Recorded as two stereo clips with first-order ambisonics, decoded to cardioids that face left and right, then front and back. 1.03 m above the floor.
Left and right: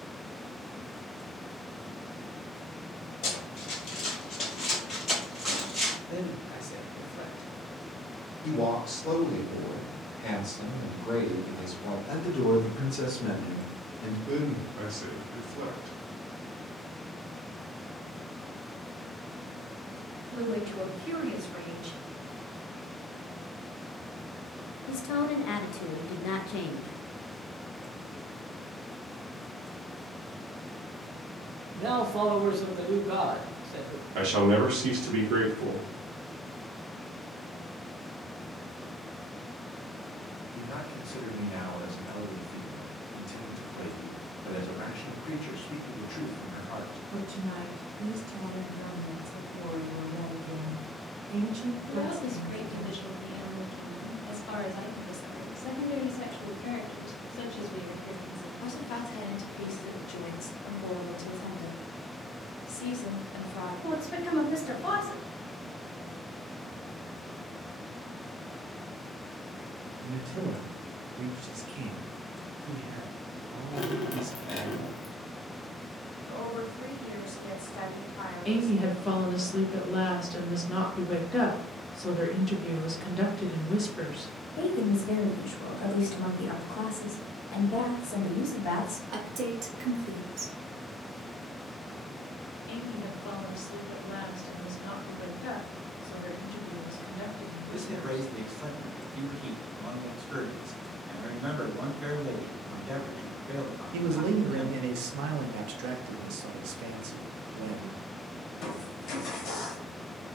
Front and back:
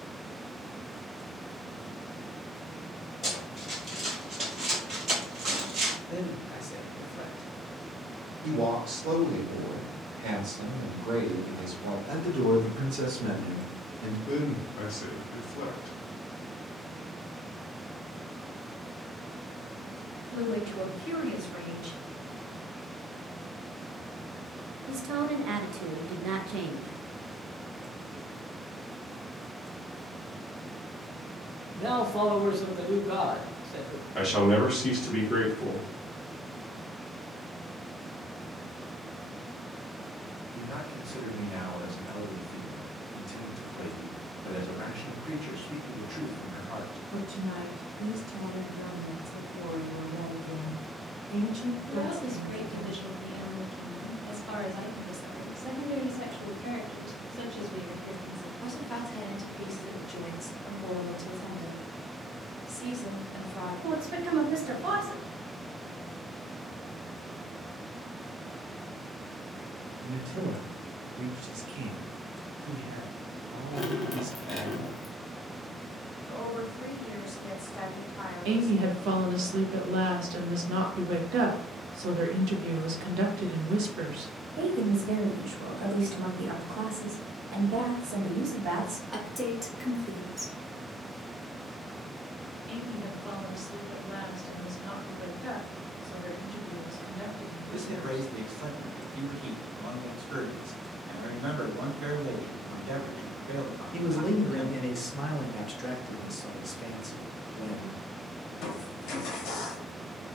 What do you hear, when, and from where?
3.2 s running footsteps: 90° left, 1.4 m; by 6.0 s 170° right, 1.2 m
6.1 s a man speaking: 75° left, 1.0 m
8.4 s a man speaking: 160° left, 1.4 m
12.1 s a man speaking: 150° left, 1.5 m
14.3 s a man speaking: 35° right, 1.1 m
20.3 s a woman speaking: 165° right, 1.3 m
24.9 s a woman speaking: 130° left, 0.5 m
31.8 s a man speaking: 125° right, 0.7 m
34.1 s a man speaking: 85° right, 0.7 m
40.5 s a man speaking: 120° left, 0.9 m
47.1 s a woman speaking: 110° right, 1.2 m
51.9 s a woman speaking: 130° left, 1.0 m
58.6 s a woman speaking: 95° left, 0.7 m
63.8 s a woman speaking: 150° left, 1.6 m
70.0 s a man speaking: 150° right, 0.7 m
73.7 s dripping: 70° left, 0.6 m
76.3 s a woman speaking: 85° left, 1.3 m
78.5 s a woman speaking: 175° left, 0.8 m
84.6 s a woman speaking: 130° left, 1.0 m
89.1 s a woman speaking: 100° right, 0.7 m
92.7 s a woman speaking: 105° left, 1.0 m
97.7 s a man speaking: 170° right, 1.3 m
103.9 s a man speaking: 90° right, 0.6 m
108.5 s crushing: 40° left, 0.7 m